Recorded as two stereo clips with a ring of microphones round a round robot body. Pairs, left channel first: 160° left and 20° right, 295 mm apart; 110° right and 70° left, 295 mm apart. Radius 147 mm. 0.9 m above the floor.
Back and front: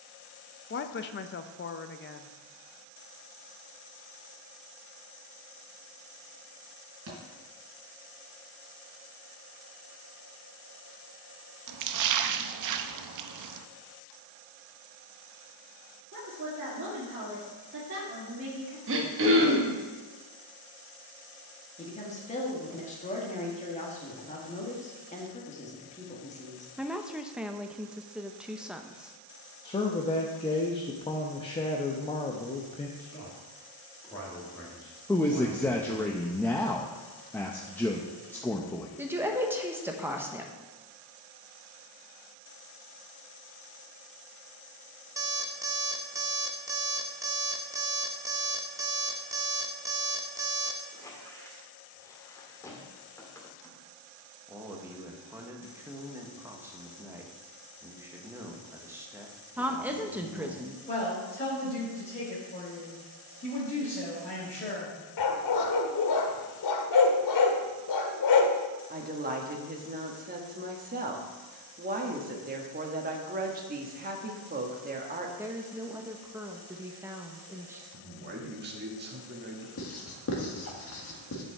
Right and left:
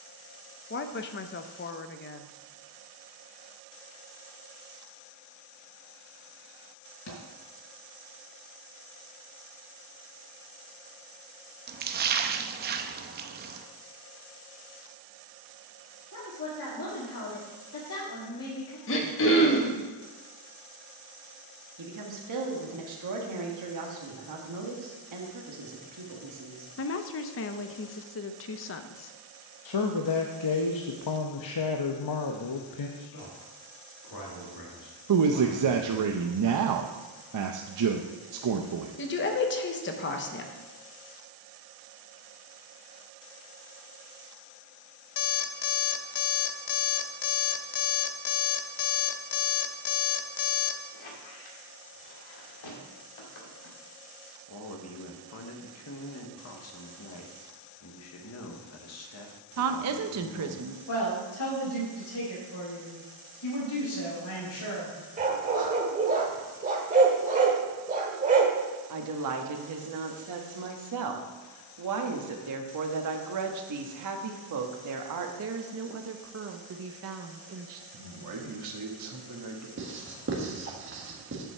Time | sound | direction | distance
0.7 | a woman speaking | 155° right | 0.6 m
7.1 | a thud | 65° right | 4 m
11.7 | a splash | 10° left | 0.6 m
16.1 | a woman speaking | 75° right | 2 m
18.9 | throat clearing | 70° right | 1.4 m
21.8 | a woman speaking | 90° left | 1.6 m
26.8 | a woman speaking | 110° right | 0.5 m
29.6 | a man speaking | 130° right | 0.8 m
33.0 | a man speaking | 120° right | 2.5 m
35.1 | a man speaking | 75° left | 0.6 m
39.0 | a woman speaking | 100° right | 1.0 m
45.2 | an alarm clock | 100° right | 0.8 m
50.9 | a squeak | 120° right | 1.8 m
54.5 | a man speaking | 105° right | 1.3 m
59.6 | a woman speaking | 60° left | 0.7 m
60.9 | a man speaking | 135° right | 3.5 m
65.2 | a dog barking | 130° left | 1.3 m
68.9 | a woman speaking | 40° left | 1.3 m
75.4 | a woman speaking | 55° left | 0.7 m
77.9 | a man speaking | 35° left | 1.5 m
79.8 | writing | 115° left | 1.6 m